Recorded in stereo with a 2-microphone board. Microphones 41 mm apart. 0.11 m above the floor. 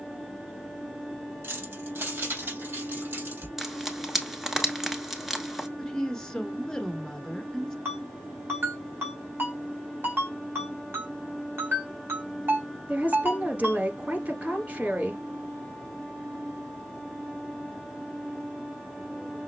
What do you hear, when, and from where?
1.4 s keys jangling: 65° right (ahead or behind), 2.5 m; by 3.5 s 55° right (ahead or behind), 3 m
3.6 s frying: 10° right (ahead or behind), 1.0 m
5.8 s a woman speaking: 15° left (ahead or behind), 1.1 m
7.8 s a ringtone: 65° right (ahead or behind), 3 m
12.9 s a woman speaking: 40° right (ahead or behind), 2 m